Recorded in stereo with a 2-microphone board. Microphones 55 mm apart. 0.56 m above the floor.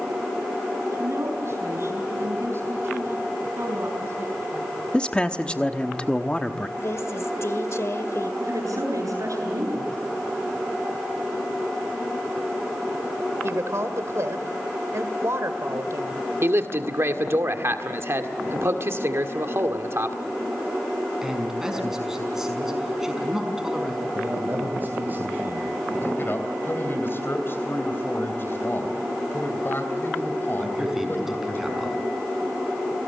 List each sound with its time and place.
0.9 s a woman speaking: 50° right (ahead or behind), 4.5 m
4.9 s a man speaking: 20° left (ahead or behind), 1.0 m
6.8 s a woman speaking: 60° left (ahead or behind), 1.7 m
8.4 s a woman speaking: 85° right, 9 m
13.4 s a woman speaking: 60° right (ahead or behind), 2.5 m
16.4 s a man speaking: 50° right (ahead or behind), 1.6 m
21.2 s a man speaking: 10° right (ahead or behind), 5.5 m
24.1 s a man speaking: 35° right (ahead or behind), 3 m
26.0 s a man speaking: 45° left (ahead or behind), 3 m
30.6 s a man speaking: 5° right (ahead or behind), 6 m